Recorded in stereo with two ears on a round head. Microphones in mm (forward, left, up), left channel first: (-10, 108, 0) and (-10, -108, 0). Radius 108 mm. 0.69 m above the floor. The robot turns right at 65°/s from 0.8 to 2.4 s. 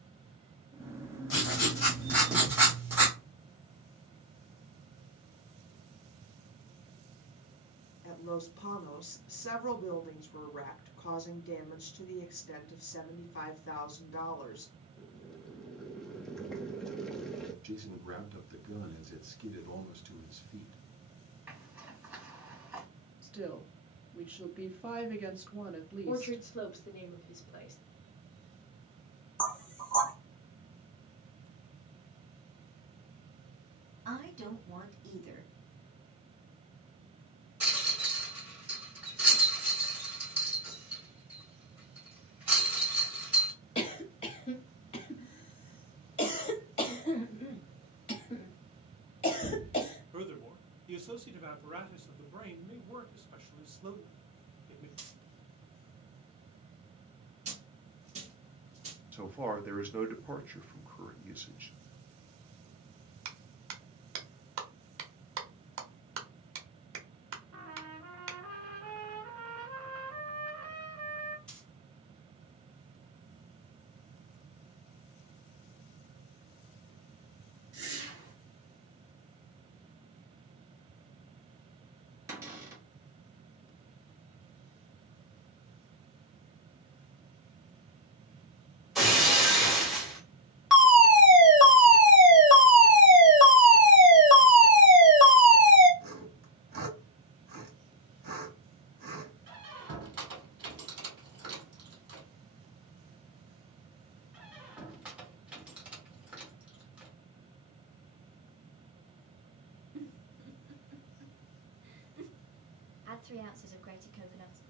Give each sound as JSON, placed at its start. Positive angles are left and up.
{"t": 1.3, "sound": "writing", "azimuth_deg": 115, "distance_m": 1.8}
{"t": 8.0, "sound": "a woman speaking", "side_deg": 45, "distance_m": 1.3}
{"t": 15.0, "sound": "boiling", "side_deg": 0, "distance_m": 0.6}
{"t": 17.6, "sound": "a man speaking", "side_deg": -55, "distance_m": 1.4}
{"t": 21.5, "sound": "a zipper", "side_deg": -10, "distance_m": 3.0}
{"t": 23.2, "sound": "a woman speaking", "side_deg": -5, "distance_m": 0.8}
{"t": 26.1, "sound": "a woman speaking", "side_deg": 30, "distance_m": 1.5}
{"t": 29.4, "sound": "knocking", "side_deg": 5, "distance_m": 1.4}
{"t": 34.0, "sound": "a woman speaking", "side_deg": -30, "distance_m": 1.1}
{"t": 37.6, "sound": "a rattle", "side_deg": -10, "distance_m": 2.5}
{"t": 43.8, "sound": "a cough", "side_deg": 25, "distance_m": 0.7}
{"t": 50.1, "sound": "a man speaking", "side_deg": -25, "distance_m": 1.2}
{"t": 55.0, "sound": "a dropped coin", "side_deg": -25, "distance_m": 1.3}
{"t": 57.5, "sound": "a dropped coin", "side_deg": -30, "distance_m": 1.7}
{"t": 59.1, "sound": "a man speaking", "side_deg": -10, "distance_m": 0.8}
{"t": 63.2, "sound": "a clap", "side_deg": -60, "distance_m": 1.0}
{"t": 67.5, "sound": "a trumpet", "side_deg": -60, "distance_m": 1.4}
{"t": 71.5, "sound": "a dropped coin", "side_deg": 5, "distance_m": 1.9}
{"t": 77.7, "sound": "a whoosh", "side_deg": -50, "distance_m": 2.5}
{"t": 82.3, "sound": "a cupboard door", "side_deg": -10, "distance_m": 1.4}
{"t": 89.0, "sound": "breaking glass", "side_deg": 0, "distance_m": 1.6}
{"t": 90.7, "sound": "a fire alarm", "side_deg": -5, "distance_m": 1.6}
{"t": 96.0, "sound": "sawing", "side_deg": -45, "distance_m": 2.5}
{"t": 99.5, "sound": "a squeak", "side_deg": -50, "distance_m": 2.5}
{"t": 104.3, "sound": "a squeak", "side_deg": -5, "distance_m": 1.5}
{"t": 110.0, "sound": "a giggle", "side_deg": -50, "distance_m": 1.0}
{"t": 113.0, "sound": "a woman speaking", "side_deg": -40, "distance_m": 0.8}